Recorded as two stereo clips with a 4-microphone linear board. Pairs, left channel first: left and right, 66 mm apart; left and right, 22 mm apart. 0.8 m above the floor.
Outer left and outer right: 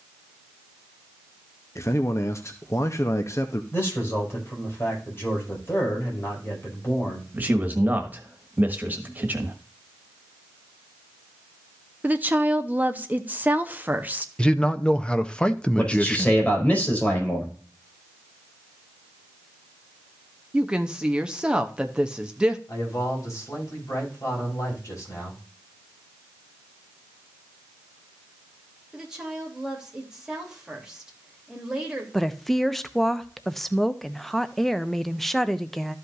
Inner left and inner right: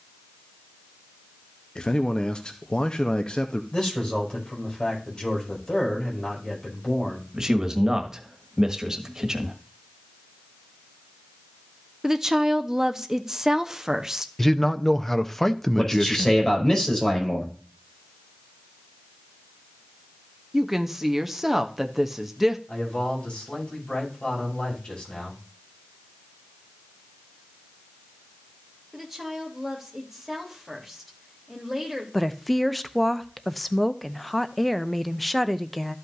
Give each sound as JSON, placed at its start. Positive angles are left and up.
{"t": 1.8, "sound": "a man speaking", "side_deg": 45, "distance_m": 0.7}
{"t": 3.7, "sound": "a man speaking", "side_deg": 35, "distance_m": 5.0}
{"t": 7.3, "sound": "a man speaking", "side_deg": -25, "distance_m": 1.3}
{"t": 12.0, "sound": "a woman speaking", "side_deg": -25, "distance_m": 0.8}
{"t": 14.4, "sound": "a man speaking", "side_deg": 15, "distance_m": 0.6}
{"t": 15.8, "sound": "a man speaking", "side_deg": 20, "distance_m": 4.0}
{"t": 20.5, "sound": "a woman speaking", "side_deg": -15, "distance_m": 0.7}
{"t": 22.7, "sound": "a man speaking", "side_deg": 50, "distance_m": 4.5}
{"t": 28.9, "sound": "a woman speaking", "side_deg": -10, "distance_m": 3.0}
{"t": 32.1, "sound": "a woman speaking", "side_deg": 5, "distance_m": 0.6}